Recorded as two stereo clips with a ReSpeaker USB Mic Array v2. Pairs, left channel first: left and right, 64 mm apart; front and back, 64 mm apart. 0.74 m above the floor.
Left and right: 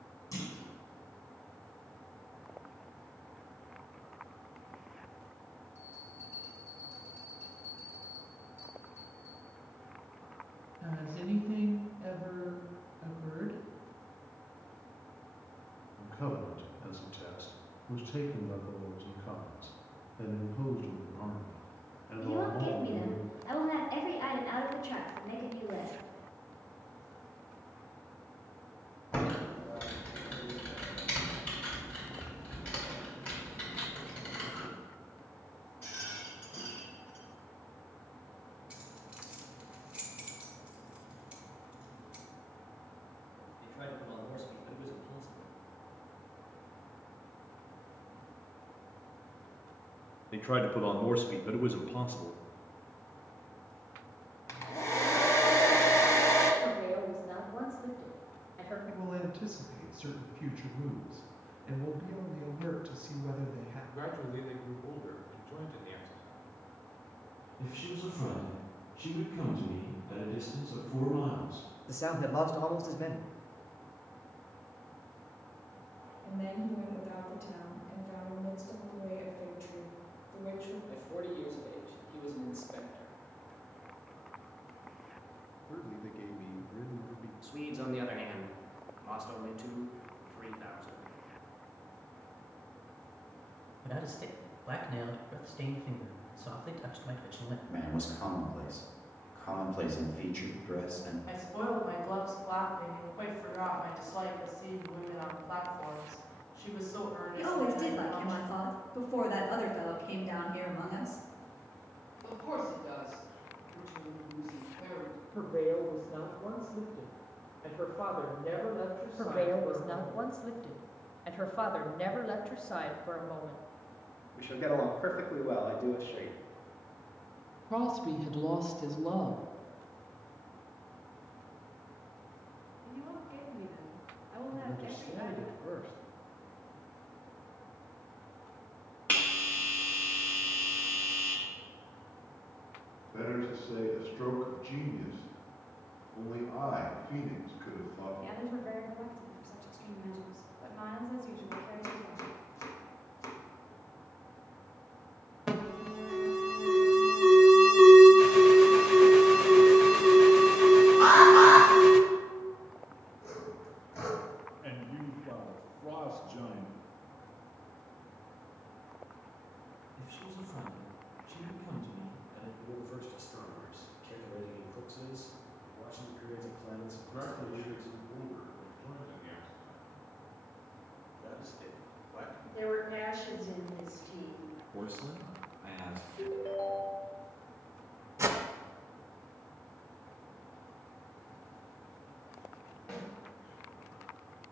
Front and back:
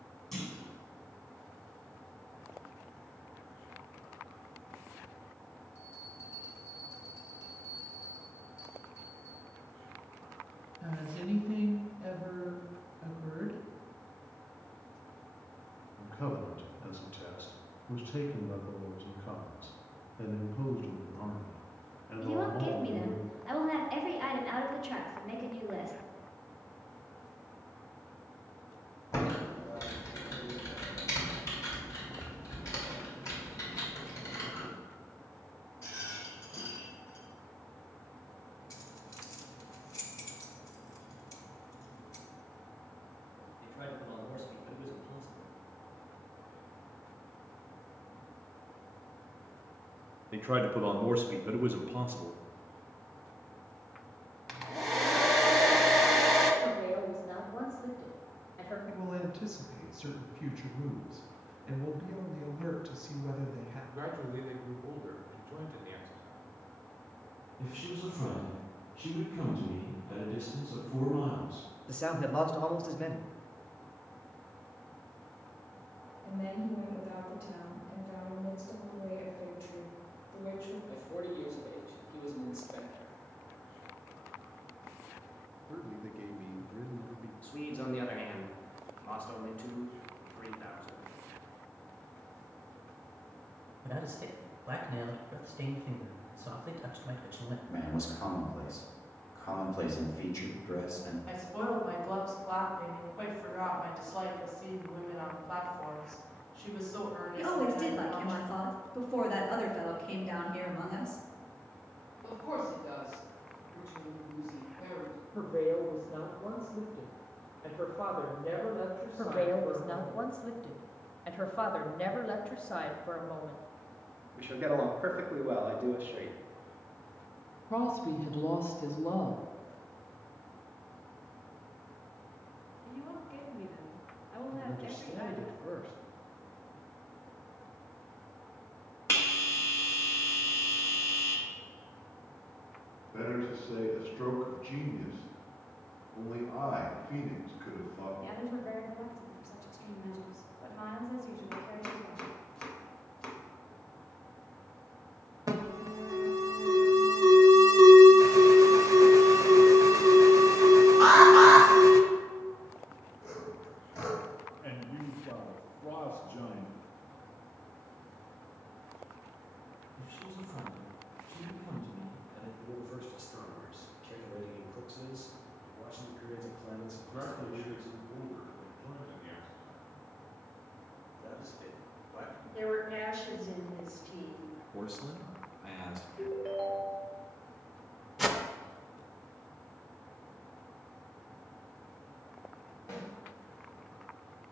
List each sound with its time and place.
0.3 s a clunk: 80° left, 2.5 m
5.8 s a bell: 35° left, 2.5 m
10.8 s a woman speaking: 130° right, 0.8 m
16.0 s a man speaking: 45° left, 1.1 m
22.2 s a woman speaking: 90° left, 1.3 m
29.1 s typing on a keyboard: 25° left, 2 m
35.8 s a rattle: 40° left, 1.9 m
38.7 s keys jangling: 20° right, 1.0 m
43.6 s a man speaking: 45° left, 2.0 m
50.3 s a man speaking: 140° left, 0.6 m
54.5 s a hair dryer: 85° left, 0.8 m
56.6 s a woman speaking: 35° left, 1.7 m
58.9 s a man speaking: 125° right, 1.1 m
63.9 s a man speaking: 130° left, 1.2 m
67.6 s a man speaking: 60° left, 1.9 m
71.9 s a man speaking: 70° left, 0.7 m
76.2 s a woman speaking: 45° left, 2.5 m
80.9 s a man speaking: 30° left, 1.9 m
85.7 s a man speaking: 135° left, 0.6 m
87.4 s a man speaking: 25° right, 1.0 m
93.8 s a man speaking: 175° right, 0.8 m
97.7 s a man speaking: 25° left, 1.8 m
101.3 s a woman speaking: 75° left, 2.5 m
107.4 s a woman speaking: 75° left, 1.7 m
112.2 s a woman speaking: 40° left, 2.5 m
115.3 s a woman speaking: 40° left, 1.4 m
119.2 s a woman speaking: 35° left, 0.6 m
124.4 s a man speaking: 125° left, 1.0 m
127.7 s a woman speaking: 10° left, 0.8 m
132.8 s a woman speaking: 60° right, 0.7 m
134.5 s a man speaking: 55° left, 0.6 m
139.1 s a bell: 30° left, 1.1 m
143.1 s a man speaking: 65° left, 2 m
148.2 s a woman speaking: 30° left, 1.6 m
151.5 s chopping: 75° left, 0.7 m
155.5 s an alarm: 175° right, 0.6 m
161.0 s an alarm: 80° left, 1.8 m
163.2 s sawing: 45° left, 2.5 m
164.6 s a man speaking: 15° left, 0.7 m
170.0 s a man speaking: 55° left, 2 m
172.6 s a man speaking: 90° left, 1.3 m
177.1 s a man speaking: 75° left, 1.3 m
181.2 s a man speaking: 35° left, 2 m
182.5 s a woman speaking: 75° left, 2 m
184.7 s a man speaking: 105° right, 1.1 m
186.2 s a ringtone: 85° left, 1.2 m
188.2 s a whoosh: 90° right, 0.5 m
192.9 s a snare drum: 25° left, 2 m